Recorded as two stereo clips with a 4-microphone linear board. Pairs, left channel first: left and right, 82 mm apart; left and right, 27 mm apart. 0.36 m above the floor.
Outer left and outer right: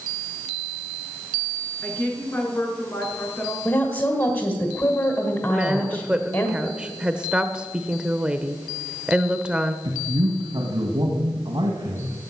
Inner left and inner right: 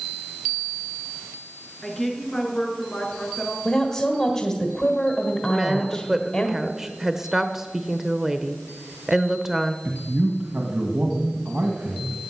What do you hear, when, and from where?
1.8 s a woman speaking: 20° left (ahead or behind), 4.5 m
3.6 s a woman speaking: 35° left (ahead or behind), 2.0 m
5.5 s a woman speaking: 10° right (ahead or behind), 1.1 m
9.8 s a man speaking: 55° right (ahead or behind), 2 m